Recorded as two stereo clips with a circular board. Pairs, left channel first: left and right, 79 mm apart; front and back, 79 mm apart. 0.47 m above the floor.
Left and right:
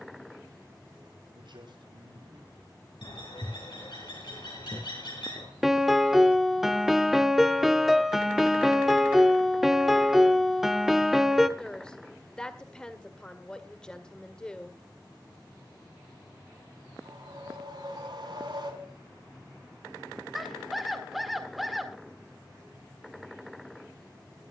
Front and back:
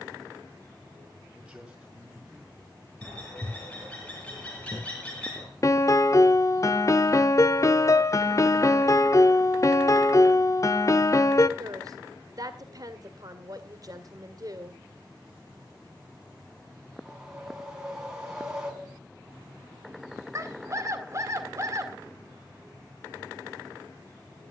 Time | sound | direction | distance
1.4 | a man speaking | 100° right | 6 m
3.0 | a bird | 75° left | 5.5 m
5.6 | a piano | 5° right | 0.7 m
11.6 | a woman speaking | 170° left | 1.7 m
17.1 | a whoosh | 100° right | 4 m
20.4 | a scream | 175° right | 1.7 m